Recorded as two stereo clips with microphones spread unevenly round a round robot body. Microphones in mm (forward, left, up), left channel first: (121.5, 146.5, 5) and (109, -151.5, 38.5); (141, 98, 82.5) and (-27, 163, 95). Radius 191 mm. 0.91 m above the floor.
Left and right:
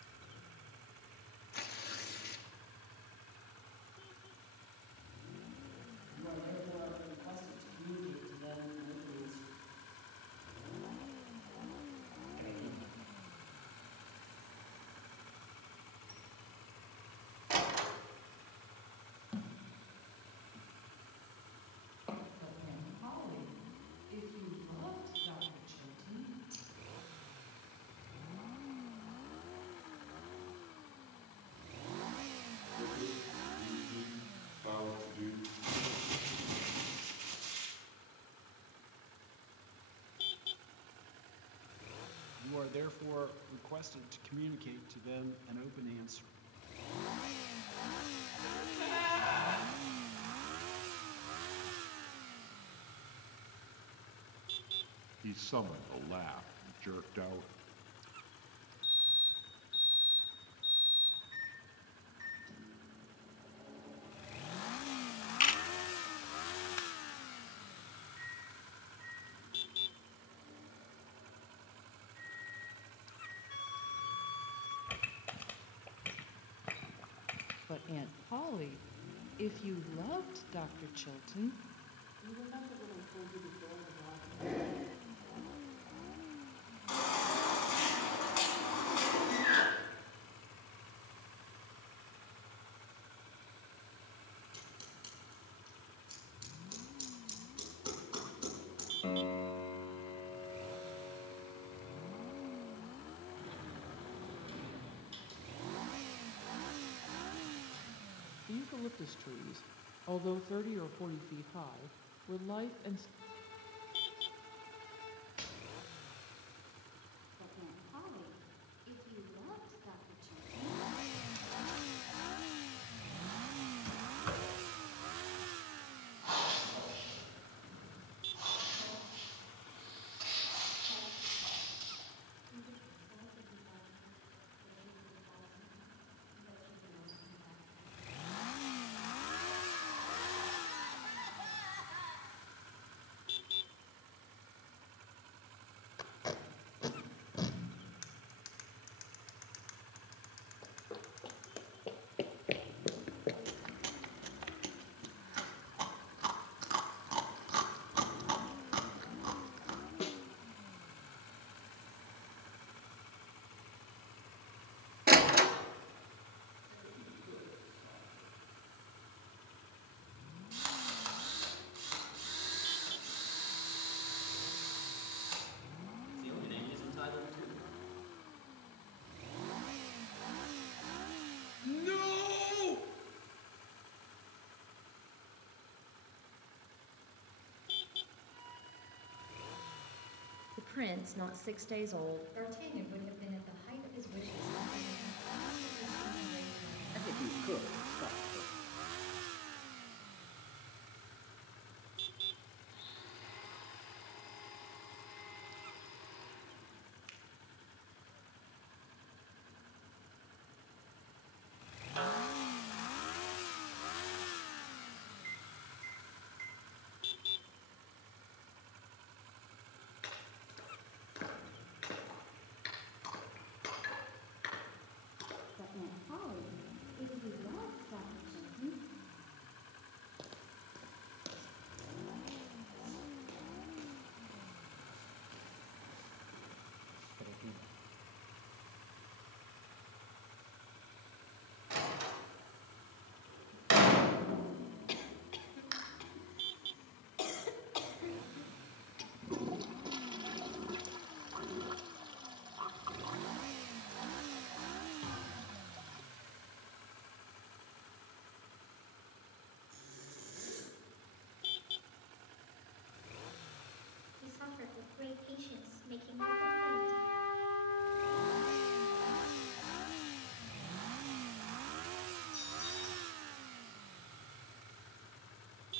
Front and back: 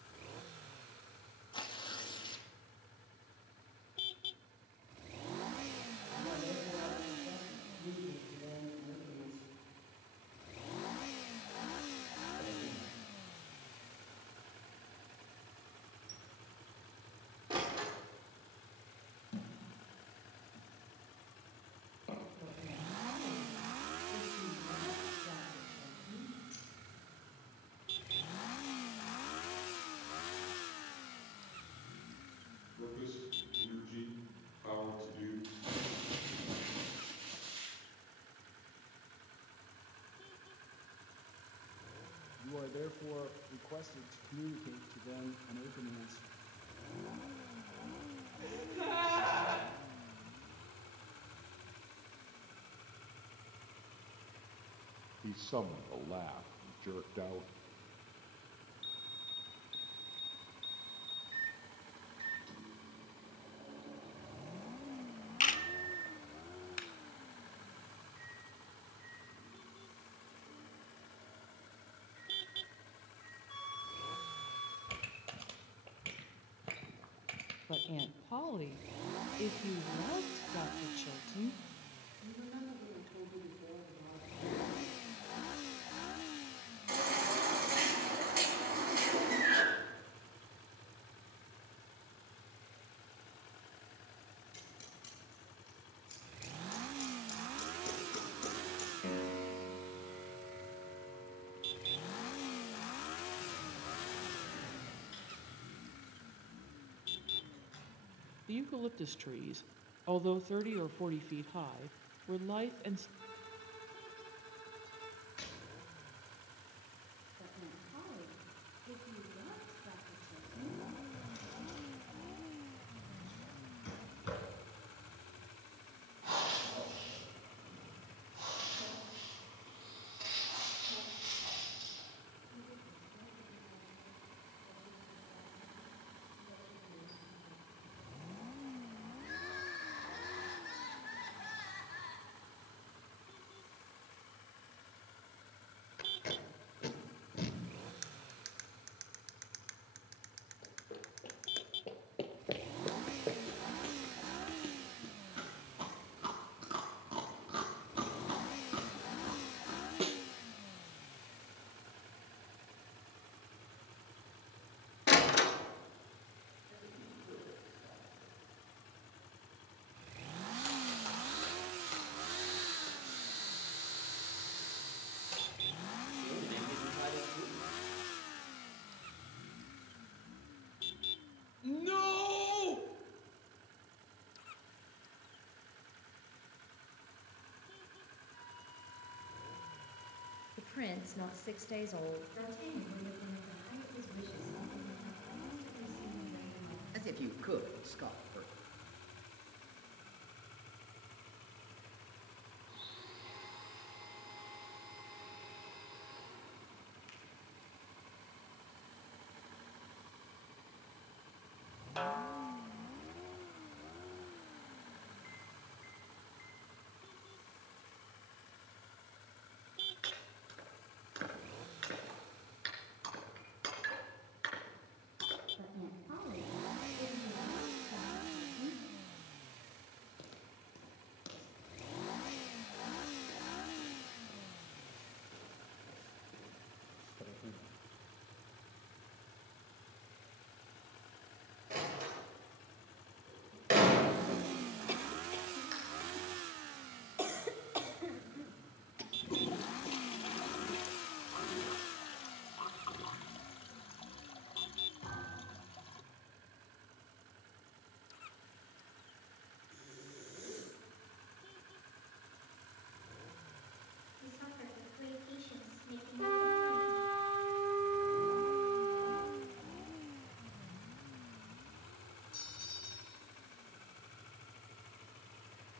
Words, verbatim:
You are therefore requested to communicate to them an open answer. He summoned a laugh and jerked out. But Aunt Polly, if you loved Doctor Chilton... You remember when I told you to build a lodge? The eucalyptus trees, although thirty or forty feet high, were lithe and... But Aunt Polly, if you loved Doctor Chilton... The only name he isn't tied up to. No! The prince, not six days old. D'Artagnan would have been at the height of his wishes if he didn't have constantly seeing Lady Leonard. As if you could discover her. But Aunt Polly, if you loved Doctor Chilton... Cretina. He suffered with great patience, making me complete.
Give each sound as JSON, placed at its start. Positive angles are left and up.
{"t": 1.5, "sound": "tearing paper", "azimuth_deg": 40, "distance_m": 2.5}
{"t": 6.1, "sound": "a man speaking", "azimuth_deg": -125, "distance_m": 6.0}
{"t": 12.4, "sound": "a man speaking", "azimuth_deg": -85, "distance_m": 4.5}
{"t": 16.1, "sound": "a squeak", "azimuth_deg": 180, "distance_m": 0.6}
{"t": 17.5, "sound": "a door slam", "azimuth_deg": -130, "distance_m": 1.5}
{"t": 19.3, "sound": "a thud", "azimuth_deg": -5, "distance_m": 6.0}
{"t": 22.4, "sound": "a woman speaking", "azimuth_deg": -130, "distance_m": 4.5}
{"t": 26.5, "sound": "scissors", "azimuth_deg": -20, "distance_m": 5.5}
{"t": 32.8, "sound": "a man speaking", "azimuth_deg": -35, "distance_m": 9.5}
{"t": 35.4, "sound": "crumpling", "azimuth_deg": -135, "distance_m": 1.7}
{"t": 42.4, "sound": "a man speaking", "azimuth_deg": -90, "distance_m": 0.7}
{"t": 48.4, "sound": "a gasp", "azimuth_deg": 90, "distance_m": 4.5}
{"t": 55.2, "sound": "a man speaking", "azimuth_deg": -135, "distance_m": 0.5}
{"t": 58.8, "sound": "a fire alarm", "azimuth_deg": 35, "distance_m": 5.5}
{"t": 61.3, "sound": "a microwave", "azimuth_deg": -170, "distance_m": 0.6}
{"t": 65.4, "sound": "a camera shutter", "azimuth_deg": 25, "distance_m": 1.1}
{"t": 66.8, "sound": "a clap", "azimuth_deg": 10, "distance_m": 1.7}
{"t": 68.2, "sound": "a microwave", "azimuth_deg": -150, "distance_m": 3.0}
{"t": 73.5, "sound": "a flute", "azimuth_deg": 35, "distance_m": 8.5}
{"t": 74.9, "sound": "a pop", "azimuth_deg": 180, "distance_m": 0.7}
{"t": 77.7, "sound": "a woman speaking", "azimuth_deg": 30, "distance_m": 1.0}
{"t": 82.2, "sound": "a woman speaking", "azimuth_deg": 170, "distance_m": 2.5}
{"t": 84.4, "sound": "breathing", "azimuth_deg": -5, "distance_m": 0.7}
{"t": 86.9, "sound": "a baby crying", "azimuth_deg": 130, "distance_m": 4.0}
{"t": 94.5, "sound": "scissors", "azimuth_deg": -20, "distance_m": 8.5}
{"t": 99.0, "sound": "a piano", "azimuth_deg": 15, "distance_m": 3.0}
{"t": 103.4, "sound": "a sliding door", "azimuth_deg": -25, "distance_m": 5.0}
{"t": 108.5, "sound": "a woman speaking", "azimuth_deg": 140, "distance_m": 0.6}
{"t": 113.2, "sound": "a violin", "azimuth_deg": 100, "distance_m": 5.5}
{"t": 115.4, "sound": "tapping", "azimuth_deg": -30, "distance_m": 4.0}
{"t": 117.4, "sound": "a woman speaking", "azimuth_deg": -145, "distance_m": 1.9}
{"t": 121.1, "sound": "a drawer", "azimuth_deg": -70, "distance_m": 2.5}
{"t": 126.2, "sound": "breathing", "azimuth_deg": -145, "distance_m": 8.0}
{"t": 132.5, "sound": "a woman speaking", "azimuth_deg": -5, "distance_m": 9.0}
{"t": 137.1, "sound": "a squeak", "azimuth_deg": -80, "distance_m": 8.0}
{"t": 139.2, "sound": "crying", "azimuth_deg": -25, "distance_m": 2.5}
{"t": 146.0, "sound": "tape being pulled", "azimuth_deg": 10, "distance_m": 1.6}
{"t": 148.0, "sound": "cutlery clinking", "azimuth_deg": 135, "distance_m": 1.0}
{"t": 150.6, "sound": "running footsteps", "azimuth_deg": 10, "distance_m": 2.0}
{"t": 153.4, "sound": "chewing", "azimuth_deg": -130, "distance_m": 0.9}
{"t": 160.0, "sound": "a snare drum", "azimuth_deg": 125, "distance_m": 0.7}
{"t": 165.1, "sound": "a door slam", "azimuth_deg": -30, "distance_m": 1.6}
{"t": 166.7, "sound": "a man speaking", "azimuth_deg": -145, "distance_m": 6.0}
{"t": 170.5, "sound": "a drill", "azimuth_deg": -140, "distance_m": 3.5}
{"t": 176.1, "sound": "a man speaking", "azimuth_deg": 135, "distance_m": 3.5}
{"t": 181.6, "sound": "a shout", "azimuth_deg": 35, "distance_m": 1.7}
{"t": 188.3, "sound": "a flute", "azimuth_deg": -60, "distance_m": 4.5}
{"t": 190.6, "sound": "a woman speaking", "azimuth_deg": -35, "distance_m": 1.3}
{"t": 192.3, "sound": "a woman speaking", "azimuth_deg": -40, "distance_m": 5.0}
{"t": 196.9, "sound": "a man speaking", "azimuth_deg": 175, "distance_m": 1.0}
{"t": 202.7, "sound": "a blender", "azimuth_deg": 95, "distance_m": 6.0}
{"t": 207.1, "sound": "a finger snap", "azimuth_deg": -70, "distance_m": 3.5}
{"t": 212.0, "sound": "a snare drum", "azimuth_deg": -105, "distance_m": 1.1}
{"t": 215.2, "sound": "a microwave", "azimuth_deg": -70, "distance_m": 1.3}
{"t": 220.0, "sound": "chopping", "azimuth_deg": 155, "distance_m": 3.5}
{"t": 225.6, "sound": "a woman speaking", "azimuth_deg": 175, "distance_m": 2.0}
{"t": 230.2, "sound": "footsteps", "azimuth_deg": -20, "distance_m": 2.5}
{"t": 237.2, "sound": "a man speaking", "azimuth_deg": -85, "distance_m": 0.7}
{"t": 241.7, "sound": "a door slam", "azimuth_deg": -140, "distance_m": 3.0}
{"t": 244.9, "sound": "a cough", "azimuth_deg": 80, "distance_m": 2.5}
{"t": 249.2, "sound": "a toilet flushing", "azimuth_deg": -20, "distance_m": 0.8}
{"t": 255.0, "sound": "a thud", "azimuth_deg": -25, "distance_m": 9.5}
{"t": 259.7, "sound": "a zipper", "azimuth_deg": -135, "distance_m": 2.0}
{"t": 264.2, "sound": "a woman speaking", "azimuth_deg": -50, "distance_m": 4.0}
{"t": 266.2, "sound": "a trumpet", "azimuth_deg": 110, "distance_m": 5.0}
{"t": 272.3, "sound": "a bell", "azimuth_deg": 5, "distance_m": 7.0}